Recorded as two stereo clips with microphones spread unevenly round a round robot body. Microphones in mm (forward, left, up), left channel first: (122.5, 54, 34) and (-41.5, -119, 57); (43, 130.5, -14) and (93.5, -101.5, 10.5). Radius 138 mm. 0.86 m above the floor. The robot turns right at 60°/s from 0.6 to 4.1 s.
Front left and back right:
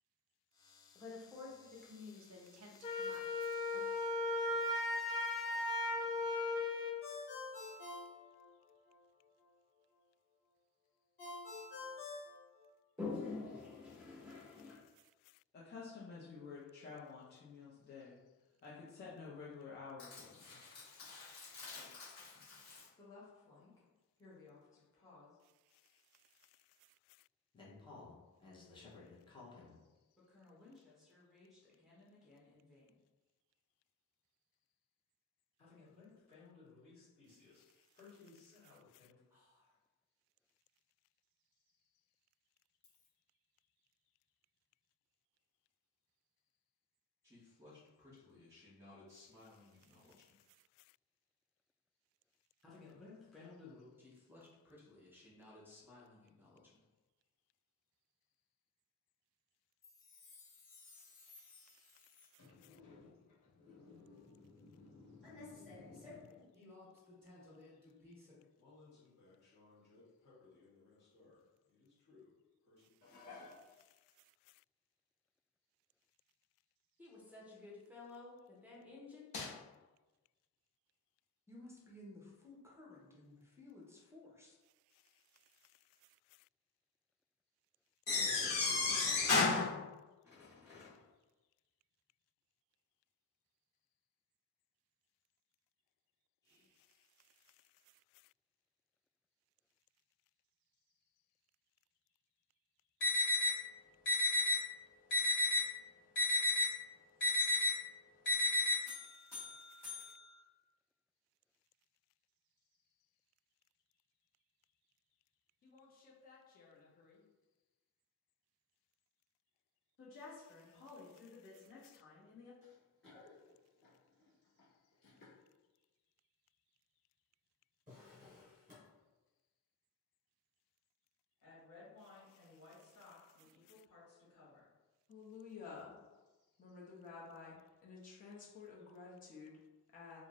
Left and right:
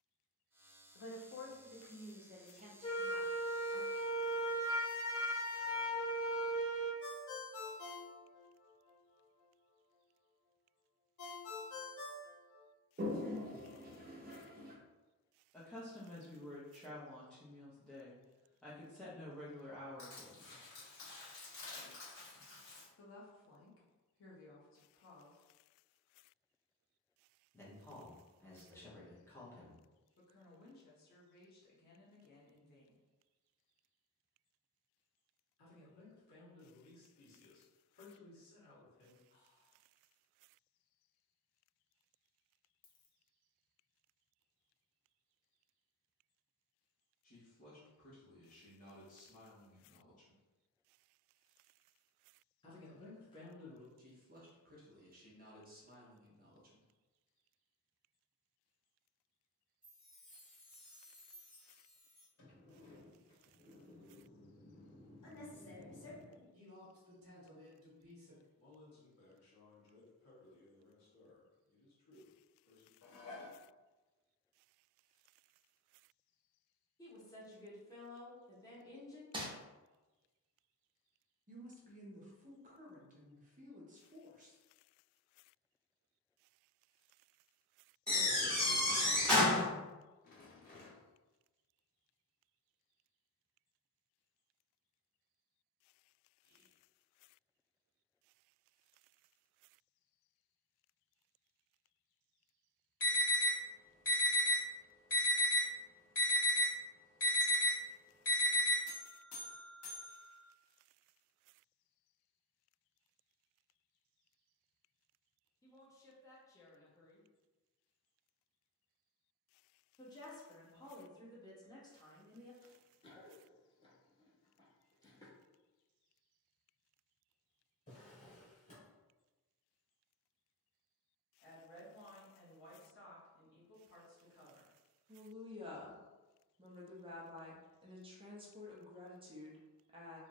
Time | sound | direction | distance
0.9 | a woman speaking | 120° left | 0.5 m
2.8 | a flute | 80° left | 0.6 m
7.0 | a ringtone | 110° left | 0.9 m
13.0 | a toilet flushing | 55° right | 0.6 m
15.5 | a woman speaking | 20° left | 0.7 m
20.0 | crushing | 80° left | 1.8 m
23.0 | a woman speaking | 120° left | 0.6 m
27.5 | a man speaking | 50° left | 0.9 m
30.2 | a woman speaking | 135° left | 0.7 m
35.6 | a man speaking | 110° left | 1.5 m
39.3 | whispering | 145° left | 0.6 m
42.8 | a dropped coin | 85° left | 0.8 m
47.2 | a man speaking | 150° left | 1.2 m
52.6 | a man speaking | 125° left | 0.8 m
54.0 | a man speaking | 50° right | 0.9 m
59.8 | a chime | 10° left | 1.8 m
62.4 | a sliding door | 75° left | 1.7 m
65.2 | a woman speaking | 135° left | 1.5 m
66.5 | a man speaking | 55° right | 1.0 m
68.5 | a man speaking | 95° left | 1.4 m
73.0 | dishes clattering | 105° left | 0.6 m
77.0 | a woman speaking | 140° left | 0.6 m
79.3 | crumpling | 15° right | 0.6 m
81.5 | a woman speaking | 55° right | 0.7 m
88.1 | a door slam | 15° left | 1.4 m
90.2 | a rattle | 155° left | 0.5 m
96.4 | whispering | 25° right | 0.9 m
103.0 | an alarm | 85° left | 2.0 m
108.9 | a buzzer | 125° left | 1.1 m
115.6 | a man speaking | 40° left | 0.8 m
120.0 | a woman speaking | 35° left | 1.3 m
122.6 | running footsteps | 165° left | 0.9 m
127.9 | a drawer | 170° left | 0.9 m
131.4 | a woman speaking | 70° left | 1.8 m
135.1 | a woman speaking | 5° right | 0.7 m